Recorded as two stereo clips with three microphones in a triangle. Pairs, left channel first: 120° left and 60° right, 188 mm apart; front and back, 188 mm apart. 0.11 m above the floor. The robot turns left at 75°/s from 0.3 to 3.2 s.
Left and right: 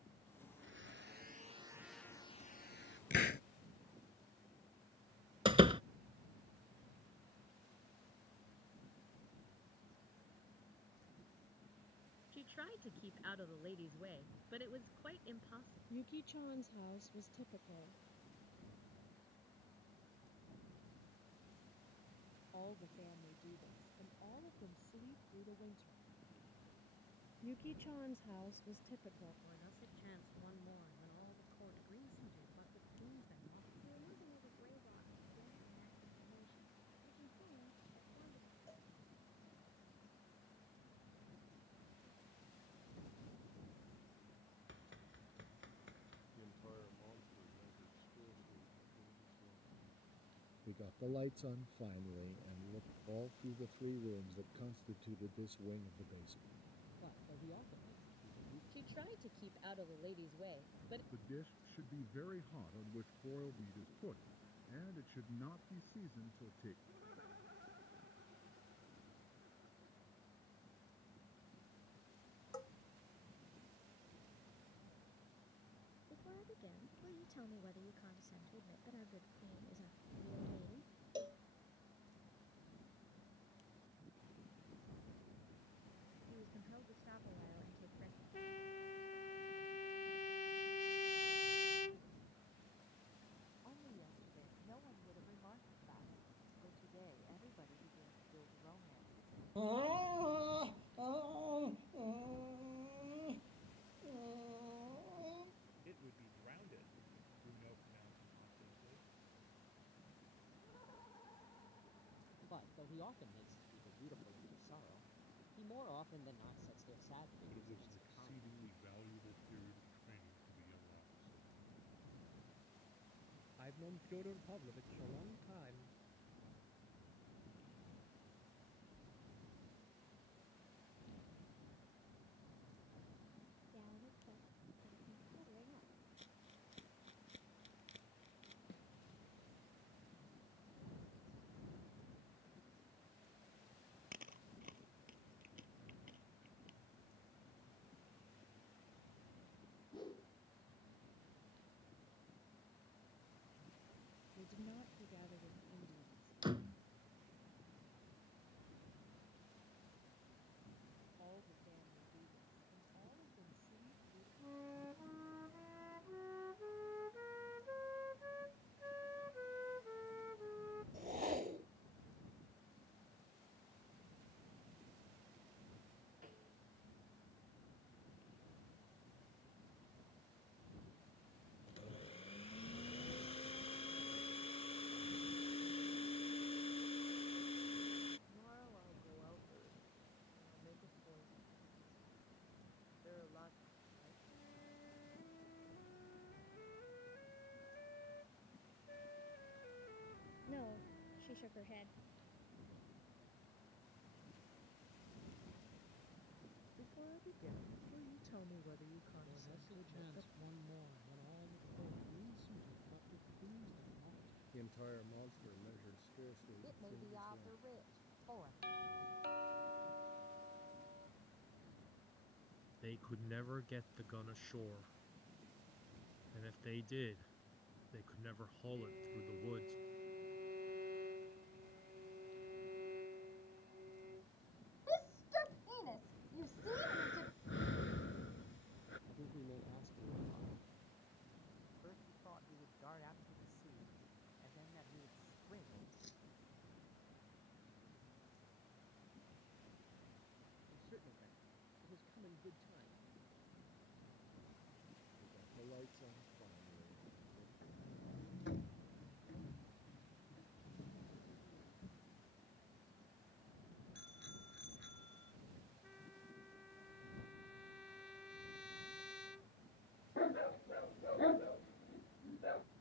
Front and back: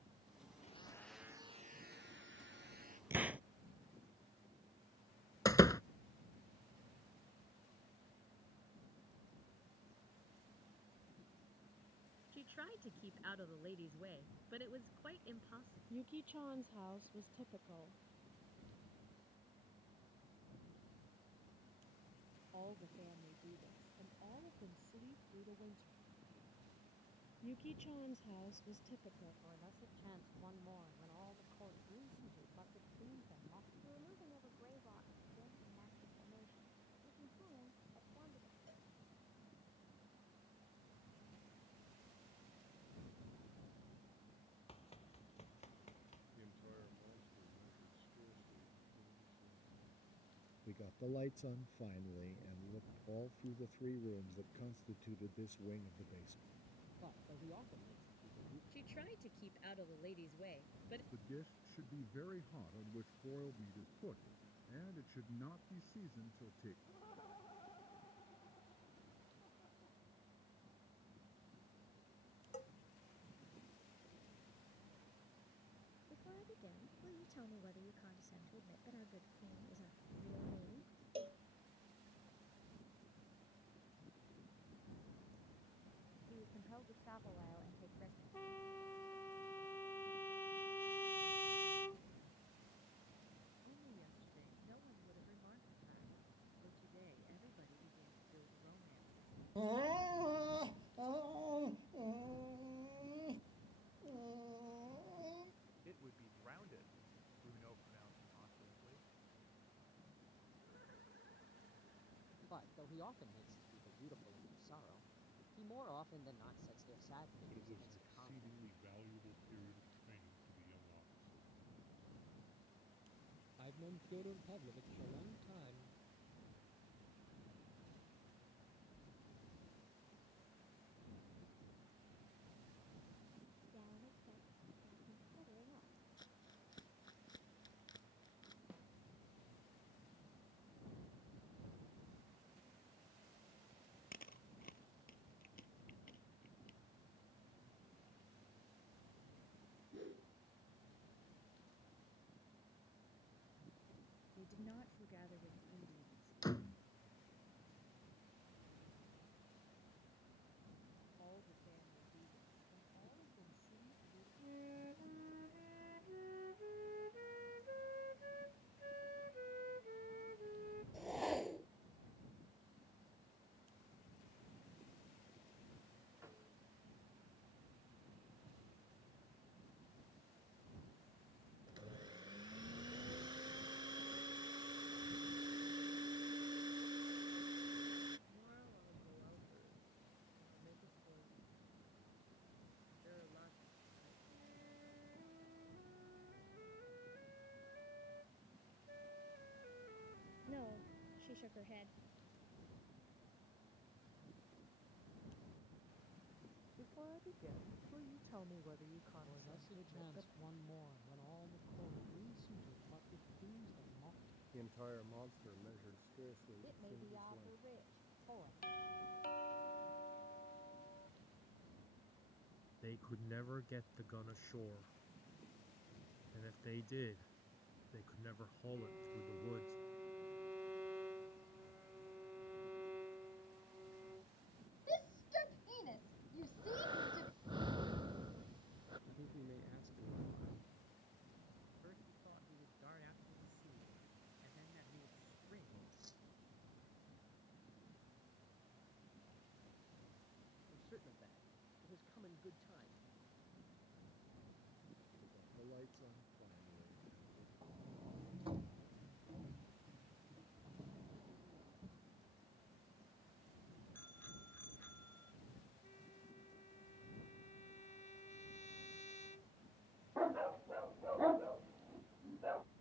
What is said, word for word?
She tried to keep out of the lady's way, but it was quite impossible. Yuki-chan's house was typical. All the family do this, and all of them sleep through the winter. Yuki-chan's house was typical. For thus it chanced one morn, when all the court grew seated, but the queen said mockingly, "We were moving over gray rocks to begin an active formation. Looking soon at one to..." The entire monster rendered still state before the sun. We got the lights on finally and looked all through the three rooms that constituted this wing of the basement. But for the occupants, she tried to keep out of the lady's way, but the dish should be very hot on which foil meat is put, and it should not be seasoned till take. Before I begin, will you tell me whether you condescend to admit that our good queen is a real lady? She was compelled to stop a while and take breath. Only yesterday, no one would have remarked the fact, but today everybody began to build romances. Oh, oh, oh, oh. It would be drowned, Bruno pronounced innocuously. But though he often makes his people beautiful in their sorrow, he more often than not sets their sad figures against the current. It was an exceedingly valuable period of training for the young officer. I've known Fyodor Pavlovich a long time. Yeah, and it's that better or not. They did not forgather with the Indians. All the family do this, and all of them sleep through the... No, she shook her head. Before I begin, will you tell me whether you condescend to admit that one more when all the court grew seated, but the queen said mockingly. The entire monster measured scarcely a third its length. It may be awful rich. Four. They could never get the gun ashore, and if they did, they could never haul it through the woods. Mister Penis, you seem to... I think we may ask you. First he thought he would dart out into the sea, and then that he would spring. I'm certain of that. It has come in good time. We got the lights on finally.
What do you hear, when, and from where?
0.5 s a blender: 45° right; by 3.0 s 130° left
3.1 s a hiss: 105° left; by 3.4 s 100° left
5.5 s a door slam: 50° right
12.3 s a woman speaking: 120° right
15.9 s a woman speaking: 100° left
22.5 s a woman speaking: 145° left
27.4 s a woman speaking: 45° left
29.4 s a man speaking: 115° left
33.8 s a woman speaking: 100° left
38.7 s a cowbell: 165° right
44.7 s running footsteps: 60° right; by 46.2 s 50° right
46.4 s a man speaking: 170° right
50.7 s a man speaking: 20° right
57.0 s a man speaking: 130° left
58.7 s a woman speaking: straight ahead
61.1 s a man speaking: 55° left
66.8 s laughter: 60° right
72.5 s a bell: 50° left
76.1 s a woman speaking: 60° left
81.2 s a cowbell: 125° right
86.3 s a woman speaking: 80° right
88.3 s a trumpet: 75° left
93.6 s a woman speaking: 170° right
99.5 s crying: 115° right
105.8 s a man speaking: 100° right
110.6 s laughter: 175° right
112.5 s a man speaking: 70° left
117.5 s a man speaking: 145° left
123.6 s a man speaking: 135° right
128.9 s a splash: 55° right
133.7 s a woman speaking: 120° right
136.2 s crumpling: 50° right
138.7 s a snare drum: 100° left
144.1 s chewing: 30° right
149.9 s a whoosh: 175° right
154.4 s a woman speaking: 70° left
156.4 s a door slam: 40° right
161.2 s a woman speaking: 25° right
164.4 s a flute: 140° right
170.9 s a whoosh: 90° right
176.2 s a snare drum: 105° right
181.7 s a blender: 135° left
188.3 s a woman speaking: 165° right
194.3 s a flute: 150° left
200.5 s a woman speaking: 150° left
206.8 s a woman speaking: 100° left
209.2 s a man speaking: 65° right
214.5 s a man speaking: 100° left
216.6 s a woman speaking: 130° right
218.6 s a doorbell: 35° right
222.8 s a man speaking: 35° left
228.8 s a violin: 100° right
234.9 s a shout: 45° left
236.4 s breathing: 115° left
239.1 s a man speaking: 175° left
241.8 s a man speaking: 170° right
245.9 s keys jangling: 110° left
250.7 s a man speaking: 90° right
255.2 s a man speaking: 165° left
257.6 s a sliding door: 120° left
263.9 s a bicycle bell: 80° right
265.8 s a trumpet: 25° left
270.2 s a dog barking: 100° left